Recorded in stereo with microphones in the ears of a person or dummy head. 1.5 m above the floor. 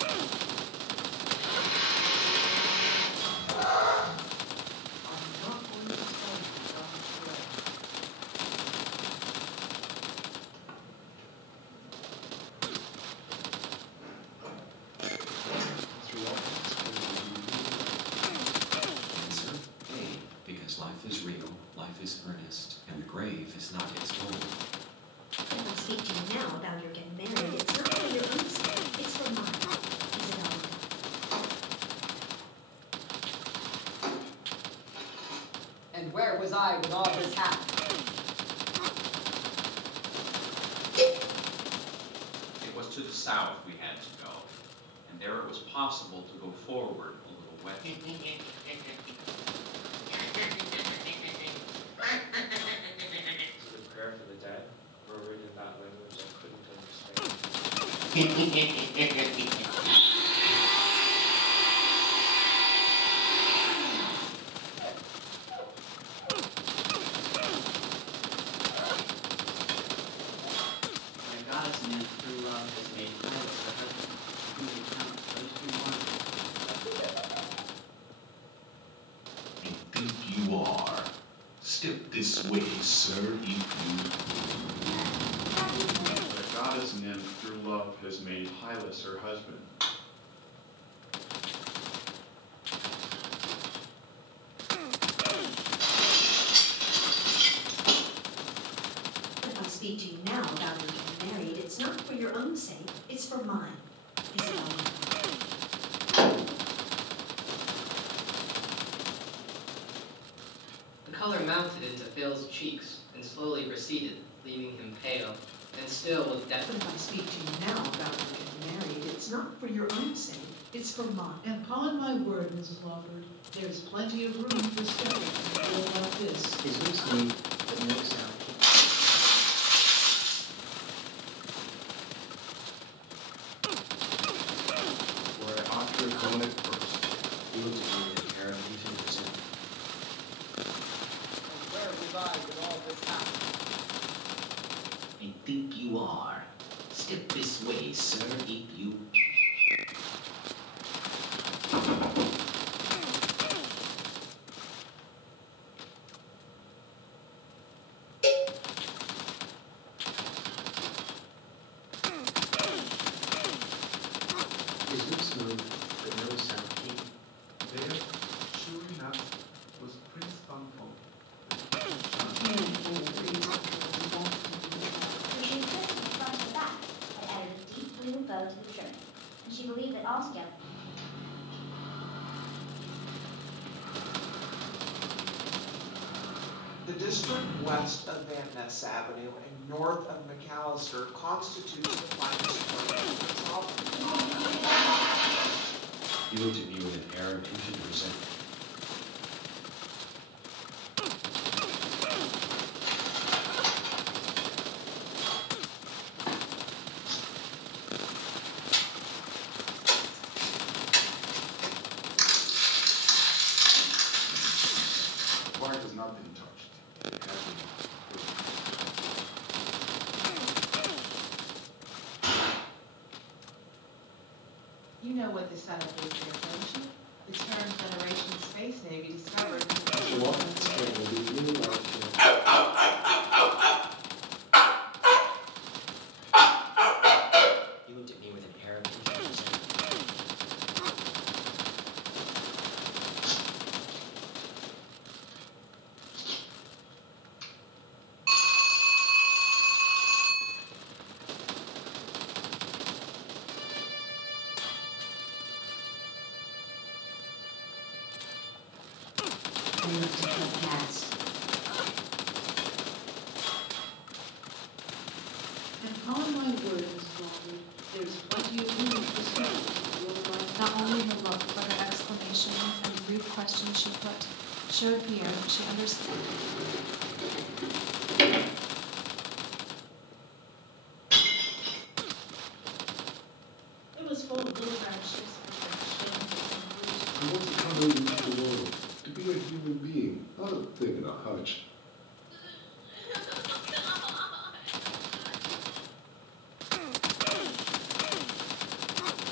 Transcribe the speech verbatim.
Life is real, life is earnest, and the grave is not its goal. If I speak to you now about your getting married, it's not for your own sake, it's for mine. Is it all? And where was I with all this happening? It was to the south we had to go, and there it was possible to go forward a little way. Prayer for the dead were written in that language I couldn't understand. My goddess man through love has made pilots her husband, who may count those three wonders. I think you are. Step this way, sir, if you... The goddess nymph through love has made Hylas her husband. If I speak to you now about your getting married, it's not for your own sake, it's for mine. Is it all right? The color mounted into Phil's cheeks and slowly receded, leaving him pale, and still with death. But if I speak to you now about your getting married, it's not for your own sake, it's for mine. And upon my word, Missus Lawford, there's plenty of room for stepping in a world like this. His lips moved, but no sound came. Where I ought to have gone at first. He looked at me with apparent even resentment. I with all this happening? I think you are. Step this way, sir, if you... His lips moved, but no sound came. There, sure enough, was Prince Bumpo. She was twisted from front to the back. I added a deep blue bow to the trimming, and she believed that altogether. The district west of Van Ness Avenue and north of McAllister constitutes the finest part of the metropolis. He looked at me with an air of infant resentment. Has not been touched. It has been broken. You know what the setup is there, don't you? The Terran Federation Space Navy discovered... Mister Walton's care will breathe new life to it. He looked at me with an air of infinite resentment. I looked into the past. And upon my word, Missus Lawford, there's plenty of room for skeptics in a world like... Not only her look, but her exclamations and the brief questions she put showed Pierre that she understood. It was full of little brown ships that looked like the shavings of some brute. I want to come out into the world. To be a human being, not a thing in a hutch.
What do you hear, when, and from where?
1.3 s a blender: 60° left (ahead or behind), 1.2 m
3.2 s a cat meowing: 15° right (ahead or behind), 1.2 m
5.0 s a woman speaking: 40° left (ahead or behind), 1.4 m
10.5 s a sliding door: 15° right (ahead or behind), 0.6 m
15.9 s a man speaking: 25° left (ahead or behind), 2.0 m
19.1 s a man speaking: 20° right (ahead or behind), 1.1 m
25.5 s a woman speaking: 40° left (ahead or behind), 0.5 m
31.1 s a drawer: 15° right (ahead or behind), 1.0 m
35.9 s a woman speaking: 15° left (ahead or behind), 0.9 m
41.0 s a cowbell: 65° left (ahead or behind), 1.6 m
42.6 s a man speaking: 30° left (ahead or behind), 1.9 m
47.8 s laughter: 65° left (ahead or behind), 1.3 m
53.5 s a man speaking: 25° left (ahead or behind), 1.6 m
58.1 s laughter: 65° left (ahead or behind), 1.1 m
59.8 s a blender: 45° right (ahead or behind), 0.7 m
64.7 s a squeak: 50° left (ahead or behind), 0.8 m
71.2 s a man speaking: 75° right (ahead or behind), 1.2 m
76.8 s a giggle: 60° right (ahead or behind), 0.9 m
79.6 s a man speaking: 60° left (ahead or behind), 1.3 m
84.2 s a child speaking: 10° left (ahead or behind), 1.9 m
86.3 s a man speaking: 15° left (ahead or behind), 0.7 m
89.8 s a clap: 15° right (ahead or behind), 0.9 m
95.8 s dishes clattering: 50° right (ahead or behind), 1.1 m
99.4 s a woman speaking: 45° left (ahead or behind), 1.7 m
106.1 s a door slam: 10° right (ahead or behind), 0.6 m
111.1 s a man speaking: 55° left (ahead or behind), 1.4 m
116.7 s a woman speaking: 20° right (ahead or behind), 0.8 m
121.4 s a woman speaking: 45° right (ahead or behind), 1.0 m
126.6 s a man speaking: 65° right (ahead or behind), 0.7 m
128.6 s crumpling: 80° right, 1.2 m
135.4 s a man speaking: 20° right (ahead or behind), 0.8 m
137.5 s a man speaking: 75° right (ahead or behind), 1.0 m
141.5 s a woman speaking: 10° right (ahead or behind), 0.7 m
145.2 s a man speaking: 60° right (ahead or behind), 0.8 m
149.1 s a bird: 55° right (ahead or behind), 0.7 m
151.7 s knocking: 70° left (ahead or behind), 1.4 m
158.2 s a cowbell: 30° left (ahead or behind), 1.7 m
164.9 s a man speaking: 45° left (ahead or behind), 1.5 m
167.6 s a man speaking: 15° left (ahead or behind), 1.6 m
172.2 s a woman speaking: 55° left (ahead or behind), 0.5 m
175.3 s a woman speaking: 30° left (ahead or behind), 1.6 m
180.6 s a microwave: 35° left (ahead or behind), 0.5 m
186.9 s a woman speaking: 15° left (ahead or behind), 1.2 m
193.8 s a toilet flushing: 15° left (ahead or behind), 1.7 m
196.3 s a man speaking: 65° right (ahead or behind), 1.2 m
202.5 s cutlery clinking: 15° left (ahead or behind), 0.7 m
207.1 s tape being pulled: 80° right, 1.6 m
208.7 s breathing: 50° left (ahead or behind), 0.7 m
212.2 s crushing: 60° right (ahead or behind), 1.0 m
215.5 s a man speaking: 45° left (ahead or behind), 0.7 m
222.2 s a gunshot: 35° right (ahead or behind), 0.6 m
225.0 s a woman speaking: 70° right (ahead or behind), 1.3 m
229.9 s a man speaking: 15° left (ahead or behind), 1.1 m
232.2 s a dog barking: 35° left (ahead or behind), 1.6 m
237.9 s a man speaking: 85° left, 0.5 m
243.2 s tape being pulled: 70° left (ahead or behind), 1.2 m
248.3 s a phone ringing: 20° right (ahead or behind), 1.2 m
253.4 s a violin: 60° left (ahead or behind), 1.4 m
259.8 s a woman speaking: 35° left (ahead or behind), 1.8 m
265.8 s a woman speaking: 65° right (ahead or behind), 0.9 m
270.6 s a woman speaking: 75° right (ahead or behind), 0.6 m
276.1 s a sliding door: 25° right (ahead or behind), 1.2 m
281.1 s breaking glass: 40° right (ahead or behind), 1.2 m
283.9 s a woman speaking: 25° right (ahead or behind), 1.2 m
287.2 s a man speaking: 50° left (ahead or behind), 0.8 m
292.3 s crying: 5° right (ahead or behind), 1.1 m